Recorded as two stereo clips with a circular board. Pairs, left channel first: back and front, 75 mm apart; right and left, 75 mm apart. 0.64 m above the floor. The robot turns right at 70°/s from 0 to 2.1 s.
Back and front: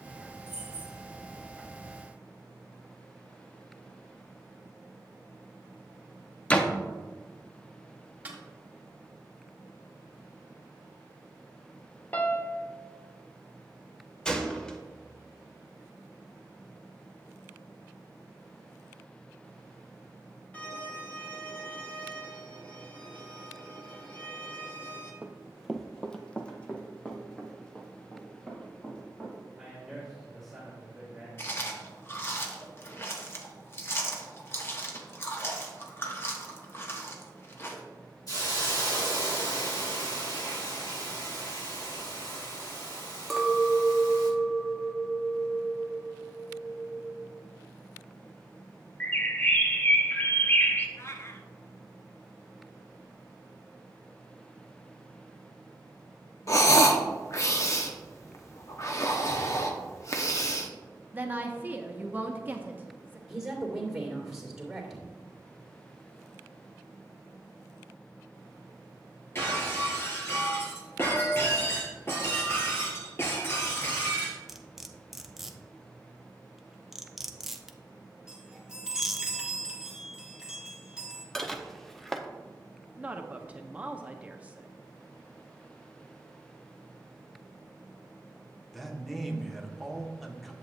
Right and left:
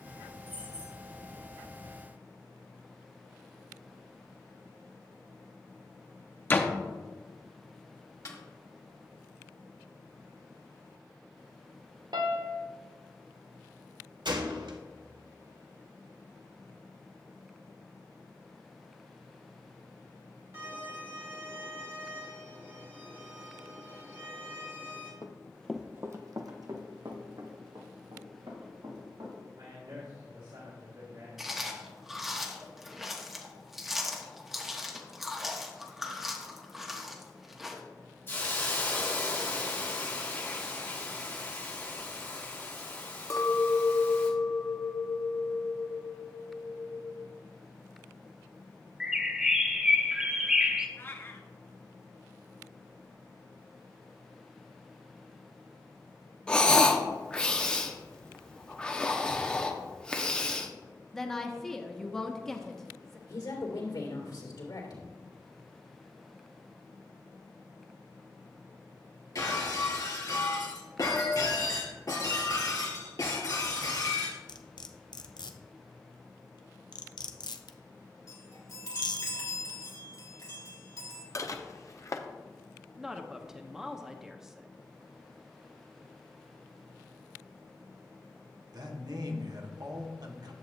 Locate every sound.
0.5 s keys jangling: 25° left, 3 m; by 0.9 s 55° left, 3 m
6.5 s a door slam: 125° right, 0.7 m
8.2 s a snare drum: 60° right, 1.6 m
12.1 s a piano: 115° left, 0.7 m
14.2 s a gunshot: 100° left, 0.9 m
20.5 s a violin: 120° left, 1.7 m
25.2 s running footsteps: 75° right, 0.9 m; by 29.4 s 105° left, 5 m
29.6 s a man speaking: 95° left, 2 m
31.4 s chewing: 175° left, 1.1 m
38.3 s a hiss: 150° right, 3 m
43.3 s a clink: 85° right, 0.7 m
49.0 s a bird: 160° left, 0.9 m
51.0 s a cat meowing: 140° right, 0.8 m
56.5 s breathing: 160° right, 0.8 m
61.1 s a woman speaking: 10° right, 0.9 m
63.3 s a man speaking: 80° right, 2.5 m
69.3 s breaking glass: 125° right, 1.7 m
74.5 s cutlery clinking: 85° right, 0.6 m
78.3 s a chime: 75° right, 1.8 m
81.3 s dishes clattering: 95° right, 0.6 m
83.0 s a woman speaking: 20° left, 0.6 m
88.7 s a man speaking: 90° left, 1.1 m